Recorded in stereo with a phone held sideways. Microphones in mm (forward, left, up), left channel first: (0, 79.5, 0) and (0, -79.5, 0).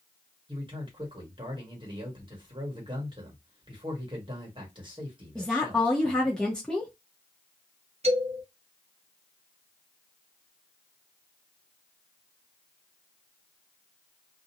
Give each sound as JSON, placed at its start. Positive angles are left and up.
{"t": 0.5, "sound": "a man speaking", "side_deg": -30, "distance_m": 1.3}
{"t": 5.3, "sound": "a woman speaking", "side_deg": 5, "distance_m": 0.7}
{"t": 8.0, "sound": "a man speaking", "side_deg": -40, "distance_m": 0.8}